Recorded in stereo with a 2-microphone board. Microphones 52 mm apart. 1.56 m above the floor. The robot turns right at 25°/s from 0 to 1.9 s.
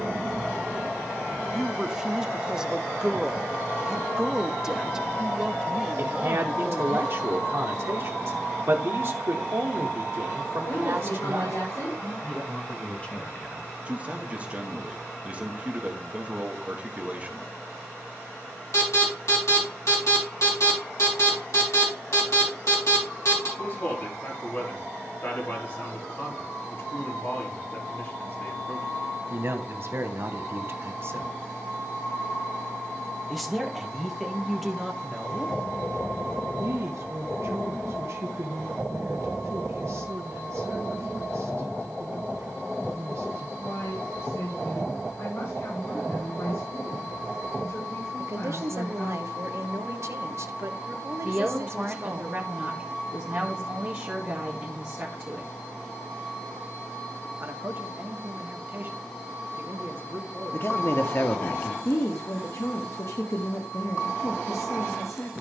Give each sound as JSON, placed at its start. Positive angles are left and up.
{"t": 1.5, "sound": "a woman speaking", "side_deg": -5, "distance_m": 0.5}
{"t": 6.0, "sound": "a man speaking", "side_deg": -55, "distance_m": 1.0}
{"t": 10.6, "sound": "a woman speaking", "side_deg": 90, "distance_m": 6.5}
{"t": 12.0, "sound": "a man speaking", "side_deg": 25, "distance_m": 1.9}
{"t": 13.8, "sound": "a man speaking", "side_deg": -25, "distance_m": 1.7}
{"t": 18.7, "sound": "an alarm", "side_deg": 60, "distance_m": 4.5}
{"t": 23.6, "sound": "a man speaking", "side_deg": 45, "distance_m": 3.5}
{"t": 29.3, "sound": "a man speaking", "side_deg": -50, "distance_m": 1.3}
{"t": 33.3, "sound": "a man speaking", "side_deg": 0, "distance_m": 1.9}
{"t": 36.6, "sound": "a woman speaking", "side_deg": -65, "distance_m": 1.3}
{"t": 43.6, "sound": "a woman speaking", "side_deg": 80, "distance_m": 6.5}
{"t": 48.2, "sound": "a woman speaking", "side_deg": -60, "distance_m": 1.1}
{"t": 51.2, "sound": "a woman speaking", "side_deg": -25, "distance_m": 2.0}
{"t": 57.4, "sound": "a man speaking", "side_deg": -40, "distance_m": 1.5}
{"t": 60.5, "sound": "a man speaking", "side_deg": 45, "distance_m": 1.0}
{"t": 61.9, "sound": "a woman speaking", "side_deg": 60, "distance_m": 0.9}